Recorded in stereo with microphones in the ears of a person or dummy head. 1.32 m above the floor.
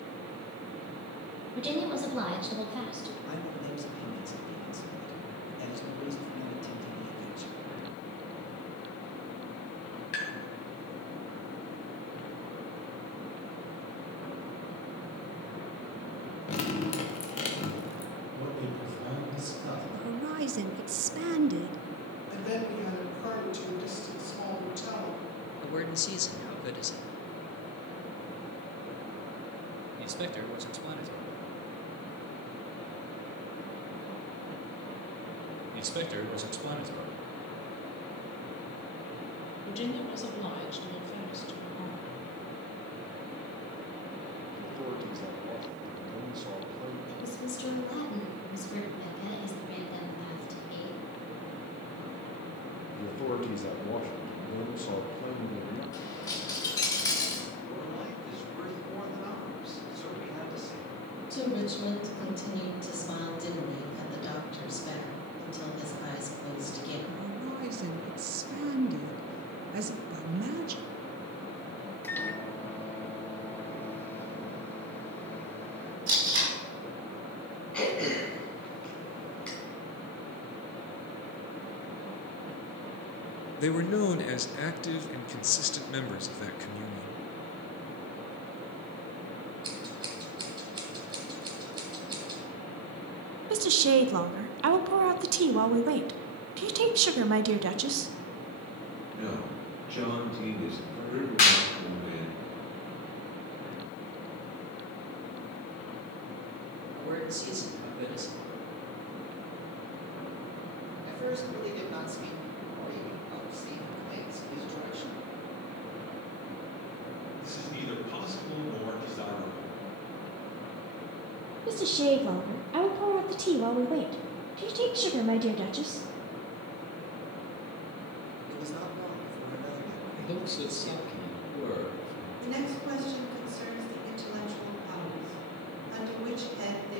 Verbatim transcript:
Virginia was obliged to hold fast. I know the names of inmates to be considered. That is no reason for not attempting the eviction. What a profound discovery. Horizon expanded. And then we had a card to a distant small hotel. A word in season. How good is it? The inspector was explanatory. The inspector was explanatory. Virginia was obliged to hold fast to her home. The authorities at Washington only saw a plane. It was Mister Aladdin, whispered Rebecca as they ran down the path to the gate. The authorities at Washington only saw a plane in the Your life is worth more than ours, so we had to say. To Richmond continued to smile dimly at the doctor's back until his eyes closed again. The horizon expanded as if by magic. They were known as active and consistent members of that communion. Just a shade longer. I will pour out the tea while we wait. Do you take sugar, my dear Duchess? No. John Teague is a very remarkable man. A word in season. How good is it? At first, really did not speak. This is neither possible nor desirable. Just a shade longer. I will pour out the tea while we wait. Do you take sugar, my dear Duchess? It was not long before another young looks at something were. The next question concerns the intellectual powers, under which head they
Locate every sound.
1.6 s a woman speaking: 5° right (ahead or behind), 1.8 m
3.2 s a man speaking: 75° left (ahead or behind), 1.8 m
10.1 s tapping: 65° left (ahead or behind), 2.5 m
16.5 s dripping: 35° left (ahead or behind), 1.0 m
18.3 s a man speaking: 65° right (ahead or behind), 2.5 m
19.9 s a woman speaking: 65° right (ahead or behind), 0.6 m
22.3 s a woman speaking: 60° left (ahead or behind), 3 m
25.6 s a man speaking: 55° left (ahead or behind), 0.8 m
30.0 s a man speaking: 60° right (ahead or behind), 1.0 m
35.7 s a man speaking: 50° right (ahead or behind), 1.4 m
39.7 s a woman speaking: 40° left (ahead or behind), 1.9 m
44.5 s a man speaking: 20° right (ahead or behind), 1.7 m
47.1 s a woman speaking: 55° left (ahead or behind), 1.9 m
53.0 s a man speaking: 40° left (ahead or behind), 1.1 m
55.9 s a dropped coin: 20° left (ahead or behind), 1.3 m
57.6 s a man speaking: 5° right (ahead or behind), 2.5 m
61.3 s a woman speaking: 25° left (ahead or behind), 4 m
67.1 s a woman speaking: 50° right (ahead or behind), 0.7 m
72.0 s a microwave: 15° left (ahead or behind), 0.7 m
76.1 s tape being pulled: 65° right (ahead or behind), 5 m
77.7 s throat clearing: 5° left (ahead or behind), 3.5 m
83.6 s a man speaking: 55° left (ahead or behind), 0.6 m
89.6 s scissors: 20° right (ahead or behind), 2.5 m
93.5 s a woman speaking: 70° right (ahead or behind), 0.6 m
99.1 s a man speaking: 40° right (ahead or behind), 5 m
101.4 s a clap: 40° left (ahead or behind), 3 m
107.0 s a man speaking: 55° right (ahead or behind), 2.5 m
111.0 s a man speaking: 30° right (ahead or behind), 2.5 m
117.4 s a man speaking: 15° left (ahead or behind), 4 m
121.7 s a woman speaking: 25° right (ahead or behind), 0.7 m
128.5 s a man speaking: 70° right (ahead or behind), 1.6 m
130.2 s a man speaking: 55° left (ahead or behind), 1.6 m
132.4 s a woman speaking: 80° right, 3 m